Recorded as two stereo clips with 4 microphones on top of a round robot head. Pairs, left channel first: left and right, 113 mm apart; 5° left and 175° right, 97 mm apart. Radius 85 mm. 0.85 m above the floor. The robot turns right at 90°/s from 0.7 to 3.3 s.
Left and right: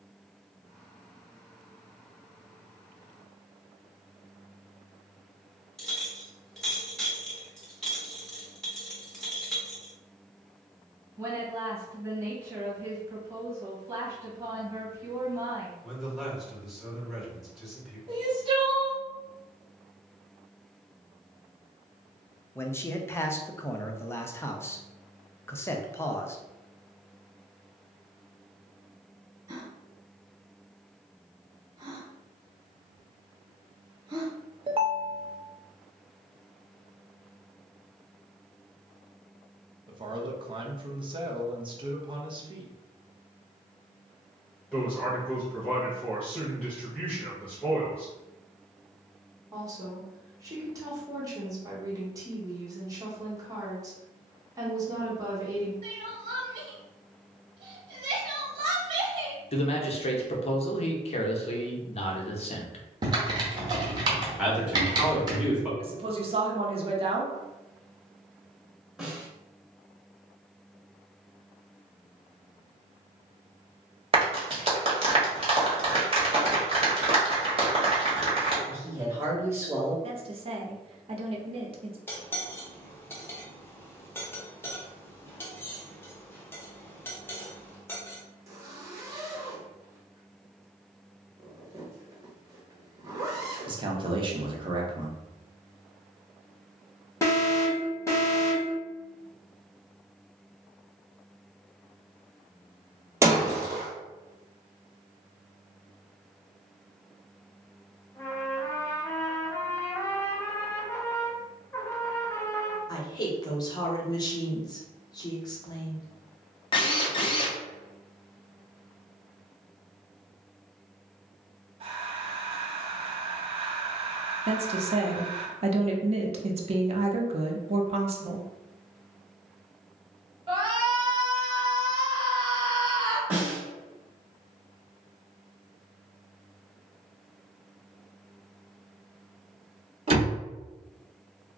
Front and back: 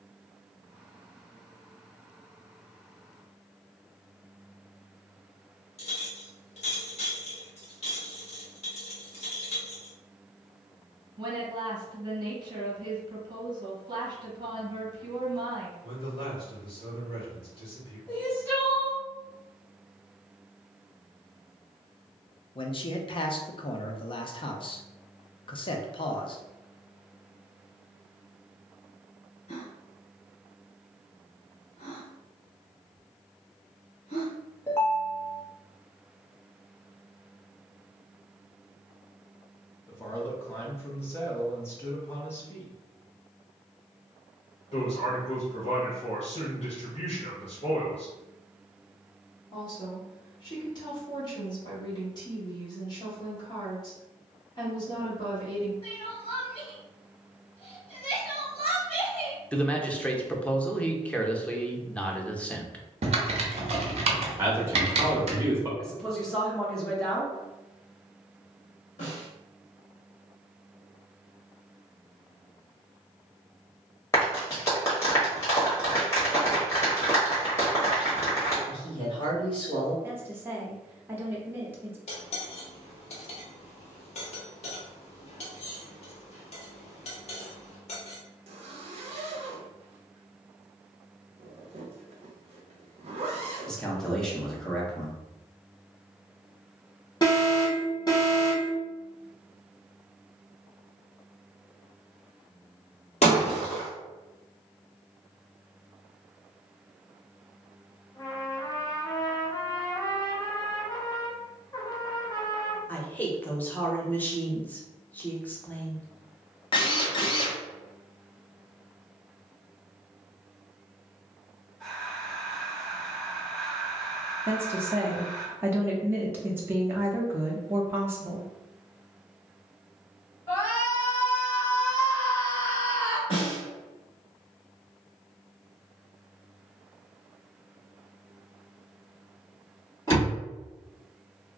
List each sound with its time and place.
5.8 s a clink: 5° left, 1.0 m
11.2 s a woman speaking: 150° right, 1.2 m
15.8 s a man speaking: straight ahead, 1.6 m
18.1 s crying: 60° right, 0.9 m
22.6 s a man speaking: 25° left, 0.6 m
29.5 s a gasp: 30° right, 1.2 m
34.7 s a ringtone: 60° right, 0.6 m
39.9 s a man speaking: 55° right, 0.8 m
44.7 s a man speaking: 10° left, 1.0 m
49.5 s a woman speaking: 35° right, 1.4 m
55.8 s crying: 50° right, 1.5 m
59.5 s a man speaking: 85° left, 0.7 m
63.0 s typing on a keyboard: 150° right, 0.6 m
64.4 s a man speaking: 160° right, 0.9 m
65.8 s a woman speaking: 75° right, 0.8 m
69.0 s a snare drum: 5° right, 1.0 m
74.1 s a clap: 60° right, 1.3 m
78.7 s a man speaking: 25° right, 1.5 m
80.0 s a woman speaking: 105° right, 0.7 m
82.1 s cutlery clinking: 20° left, 0.7 m
88.5 s a zipper: 155° right, 0.8 m
93.7 s a man speaking: 75° right, 0.8 m
97.2 s an alarm: 35° left, 1.3 m
103.2 s breaking glass: 30° right, 1.3 m
108.2 s a trumpet: 30° left, 0.7 m
112.9 s a woman speaking: 70° left, 0.9 m
116.7 s a drill: 45° left, 0.5 m
121.8 s breathing: 75° right, 0.7 m
124.5 s a woman speaking: 105° right, 0.6 m
130.5 s a shout: 55° right, 1.4 m
133.3 s a snare drum: 15° right, 1.6 m
140.1 s a door slam: 60° right, 1.6 m